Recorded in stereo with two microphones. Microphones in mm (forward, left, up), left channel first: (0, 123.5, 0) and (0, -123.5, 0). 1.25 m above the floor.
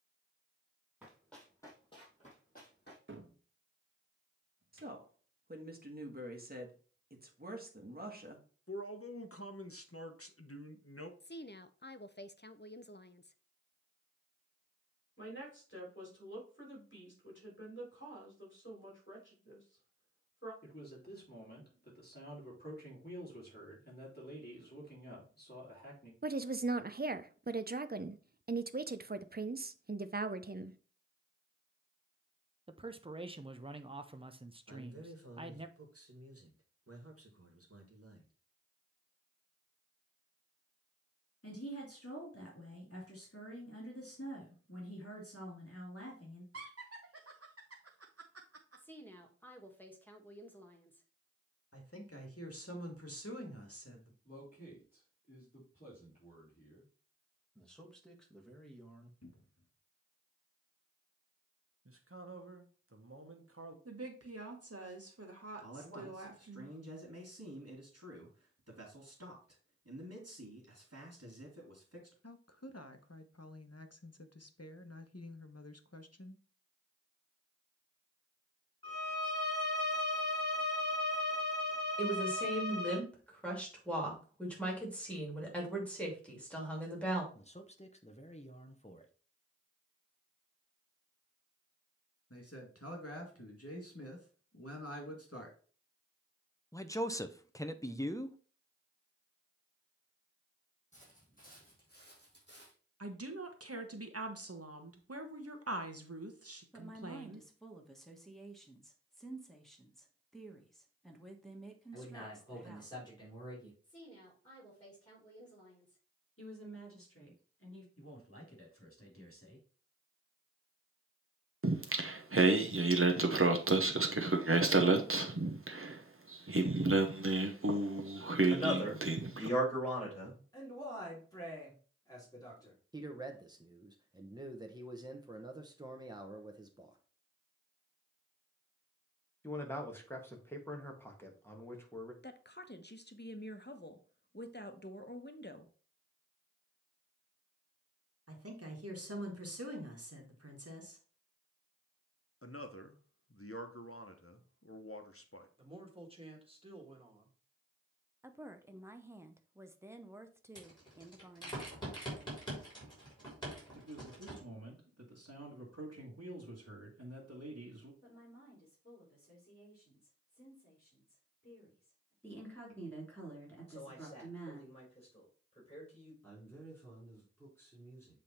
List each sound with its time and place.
1.0 s running footsteps: 5° right (ahead or behind), 3 m; by 3.0 s 45° left (ahead or behind), 3.5 m
3.1 s a cupboard door: 55° right (ahead or behind), 1.0 m
4.7 s a woman speaking: 40° right (ahead or behind), 1.3 m
8.7 s a man speaking: 65° left (ahead or behind), 1.0 m
11.2 s a woman speaking: 45° left (ahead or behind), 0.5 m
15.2 s a woman speaking: 50° left (ahead or behind), 3.5 m
20.6 s a man speaking: 40° left (ahead or behind), 3.5 m
26.2 s a woman speaking: 40° right (ahead or behind), 0.5 m
32.7 s a man speaking: 20° right (ahead or behind), 0.6 m
34.7 s a man speaking: 70° right (ahead or behind), 1.7 m
41.4 s a woman speaking: 65° left (ahead or behind), 2.5 m
46.5 s laughter: 70° right (ahead or behind), 0.8 m
48.8 s a woman speaking: 10° left (ahead or behind), 1.3 m
51.7 s a woman speaking: 70° left (ahead or behind), 1.8 m
54.2 s a man speaking: 35° left (ahead or behind), 3.5 m
57.5 s a man speaking: 5° left (ahead or behind), 1.6 m
59.2 s a cupboard door: 80° left, 1.1 m
61.9 s a man speaking: 60° right (ahead or behind), 1.3 m
63.9 s a woman speaking: 75° right (ahead or behind), 1.8 m
65.6 s a man speaking: 75° right (ahead or behind), 2 m
72.2 s a woman speaking: 80° left, 0.8 m
78.8 s a violin: 20° left (ahead or behind), 5.5 m
82.0 s a woman speaking: 5° left (ahead or behind), 2.5 m
87.3 s a man speaking: 25° left (ahead or behind), 0.9 m
92.3 s a man speaking: 70° left (ahead or behind), 2.5 m
96.7 s a man speaking: 15° left (ahead or behind), 0.6 m
100.9 s footsteps: 30° left (ahead or behind), 3 m; by 102.7 s 50° left (ahead or behind), 3 m
103.0 s a woman speaking: 70° right (ahead or behind), 1.2 m
106.7 s a woman speaking: centre (ahead or behind), 1.1 m
111.9 s a man speaking: 15° left (ahead or behind), 3.5 m
113.8 s a woman speaking: 25° left (ahead or behind), 4.5 m
116.4 s a woman speaking: 60° left (ahead or behind), 3.5 m
118.0 s a man speaking: 60° left (ahead or behind), 3 m
121.6 s singing: 60° right (ahead or behind), 0.9 m
128.5 s a man speaking: 25° left (ahead or behind), 5 m
130.5 s a man speaking: 15° left (ahead or behind), 3 m
132.9 s a man speaking: 15° right (ahead or behind), 0.8 m
139.4 s a man speaking: 10° left (ahead or behind), 1.5 m
142.2 s a woman speaking: 45° left (ahead or behind), 0.8 m
148.3 s a woman speaking: 75° right (ahead or behind), 1.8 m
152.4 s a man speaking: 60° left (ahead or behind), 0.9 m
155.6 s a man speaking: 20° right (ahead or behind), 1.5 m
158.2 s a woman speaking: 10° right (ahead or behind), 0.8 m
160.6 s a rattle: 20° left (ahead or behind), 3.5 m
163.8 s a man speaking: 80° right, 2.0 m
168.0 s a woman speaking: 40° left (ahead or behind), 4.5 m
172.2 s a woman speaking: 10° left (ahead or behind), 3.5 m
173.7 s a man speaking: 25° left (ahead or behind), 5 m
176.2 s a man speaking: 10° left (ahead or behind), 3.5 m